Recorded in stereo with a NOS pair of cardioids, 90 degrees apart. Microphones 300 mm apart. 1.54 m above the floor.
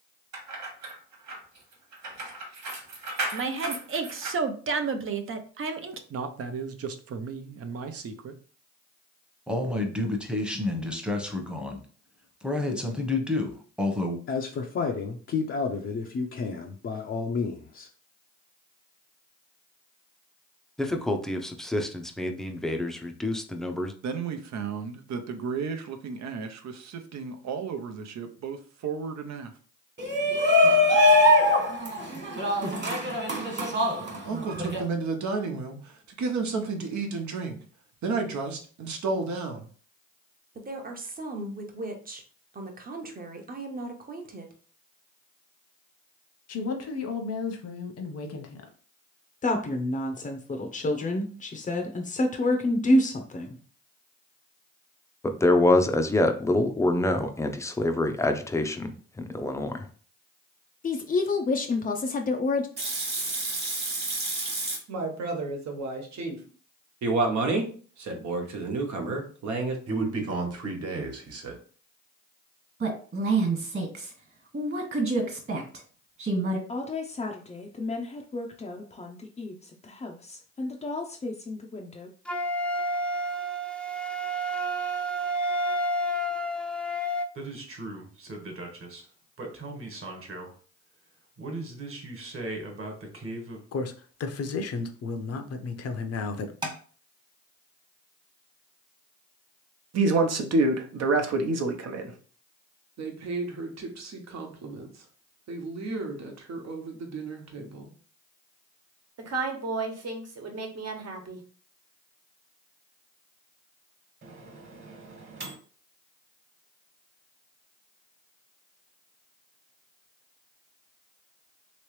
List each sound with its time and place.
0.3 s keys jangling: 65° right, 1.4 m
3.3 s a woman speaking: 45° right, 0.7 m
6.1 s a man speaking: 50° right, 0.7 m
9.5 s a man speaking: 5° right, 1.0 m
14.3 s a man speaking: 40° left, 0.6 m
20.8 s a man speaking: straight ahead, 0.6 m
24.0 s a man speaking: 60° right, 0.7 m
30.0 s a shout: 35° right, 1.6 m
34.2 s a man speaking: 70° right, 1.0 m
40.5 s a woman speaking: 30° right, 0.9 m
46.5 s a woman speaking: 55° left, 1.1 m
49.4 s a woman speaking: 25° left, 0.7 m
55.2 s a man speaking: 10° left, 0.6 m
60.8 s a woman speaking: 30° left, 0.5 m
62.8 s a running tap: 35° right, 1.6 m
64.9 s a woman speaking: 65° right, 1.2 m
67.0 s a man speaking: 70° right, 1.1 m
69.9 s a man speaking: 50° right, 1.3 m
72.8 s a woman speaking: 35° right, 1.6 m
76.7 s a woman speaking: 20° left, 0.6 m
82.2 s a flute: 5° left, 0.5 m
87.3 s a man speaking: 45° right, 1.5 m
93.7 s a man speaking: 55° left, 0.8 m
96.6 s tapping: 15° right, 1.1 m
99.9 s a man speaking: 55° right, 0.9 m
103.0 s a woman speaking: 60° right, 1.1 m
109.2 s a woman speaking: 55° right, 1.3 m
114.2 s a microwave: 40° right, 1.5 m